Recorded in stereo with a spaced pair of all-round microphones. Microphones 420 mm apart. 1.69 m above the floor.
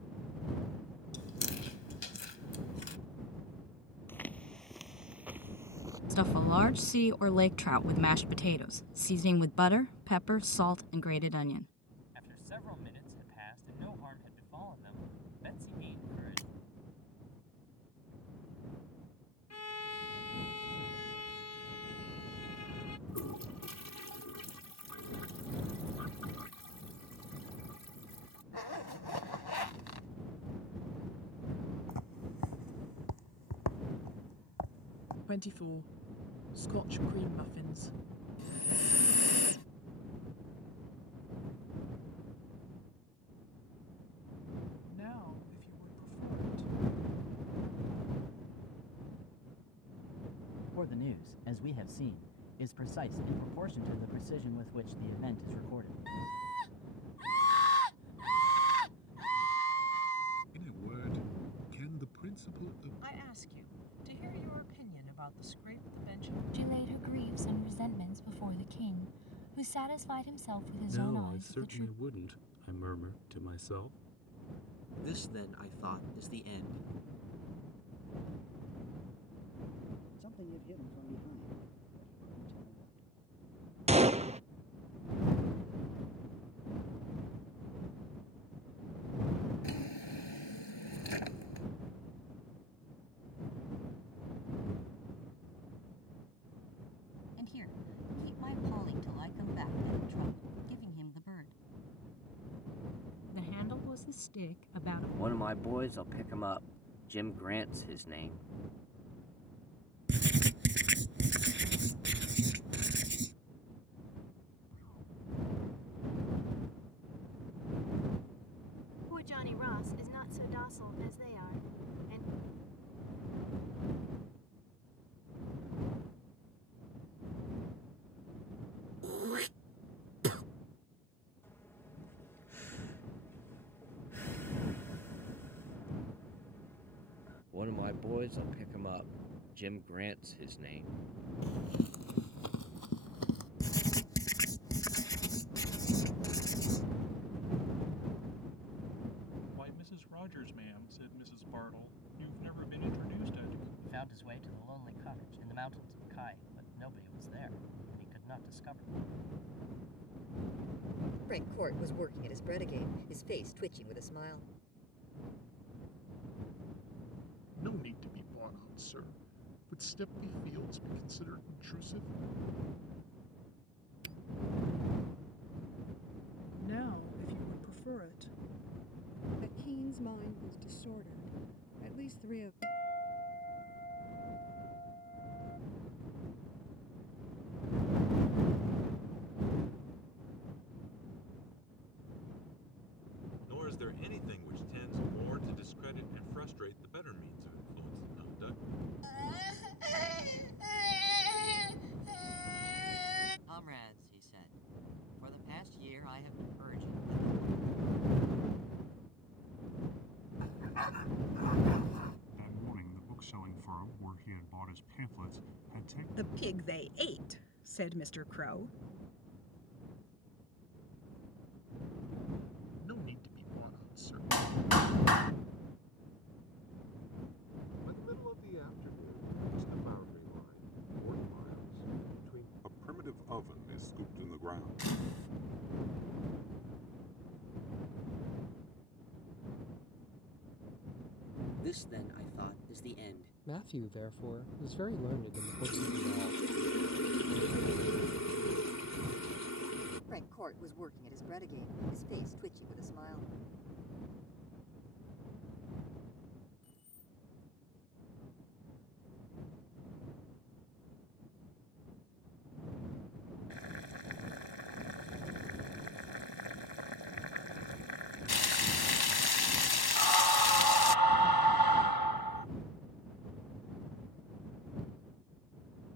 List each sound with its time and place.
1.1 s chewing: 80° left
4.1 s footsteps: 5° left (ahead or behind); by 6.0 s 10° right (ahead or behind)
6.1 s a woman speaking: 40° left (ahead or behind)
12.2 s a man speaking: 65° left (ahead or behind)
16.4 s breaking glass: 60° left (ahead or behind)
19.5 s a violin: 35° left (ahead or behind)
23.1 s a toilet flushing: 50° left (ahead or behind)
28.5 s a zipper: 60° left (ahead or behind)
31.9 s footsteps: 50° left (ahead or behind); by 35.2 s 70° left (ahead or behind)
35.3 s a woman speaking: 35° left (ahead or behind)
38.4 s breathing: 60° left (ahead or behind)
44.8 s a woman speaking: 70° left (ahead or behind)
50.8 s a man speaking: 85° left
56.1 s a scream: 60° left (ahead or behind)
60.5 s a man speaking: 25° left (ahead or behind)
63.0 s a woman speaking: 55° left (ahead or behind)
66.5 s a woman speaking: 55° left (ahead or behind)
70.9 s a man speaking: 40° left (ahead or behind)
75.0 s a man speaking: 35° left (ahead or behind)
80.2 s a man speaking: 15° left (ahead or behind)
83.9 s a gunshot: 15° right (ahead or behind)
89.6 s a drawer: 80° left
97.4 s a woman speaking: 70° left (ahead or behind)
103.3 s a woman speaking: 40° left (ahead or behind)
105.2 s a man speaking: 5° left (ahead or behind)
110.1 s writing: 25° right (ahead or behind)
114.7 s an explosion: 55° left (ahead or behind)
119.1 s a woman speaking: 50° left (ahead or behind)
129.0 s throat clearing: 30° right (ahead or behind)
131.4 s breathing: 5° left (ahead or behind)
137.5 s a man speaking: 20° right (ahead or behind)
141.4 s running footsteps: 30° left (ahead or behind); by 143.5 s 50° left (ahead or behind)
143.6 s writing: 10° left (ahead or behind)
149.6 s a man speaking: 80° left
153.8 s a man speaking: 85° left
161.3 s a woman speaking: 25° left (ahead or behind)
167.6 s a man speaking: 35° left (ahead or behind)
174.0 s a camera shutter: 35° right (ahead or behind)
176.6 s a woman speaking: 30° left (ahead or behind)
179.4 s a woman speaking: 20° left (ahead or behind)
182.6 s a guitar: 20° left (ahead or behind)
193.5 s a man speaking: 40° left (ahead or behind)
199.0 s a baby crying: 55° left (ahead or behind)
203.5 s a man speaking: 50° right (ahead or behind)
210.4 s a dog barking: 70° left (ahead or behind)
212.4 s a man speaking: 50° left (ahead or behind)
216.2 s a woman speaking: 30° left (ahead or behind)
222.8 s a man speaking: 35° left (ahead or behind)
224.3 s a clap: 55° left (ahead or behind)
227.9 s a man speaking: 40° left (ahead or behind)
232.6 s a man speaking: 5° right (ahead or behind)
234.8 s a camera shutter: 60° left (ahead or behind)
241.6 s a man speaking: 25° left (ahead or behind)
243.5 s a man speaking: 10° left (ahead or behind)
245.3 s a running tap: 40° left (ahead or behind)
250.1 s a woman speaking: 10° left (ahead or behind)
256.6 s keys jangling: 35° left (ahead or behind)
263.5 s boiling: 75° left (ahead or behind)
268.3 s frying: 60° left (ahead or behind)
269.9 s a scream: 60° left (ahead or behind)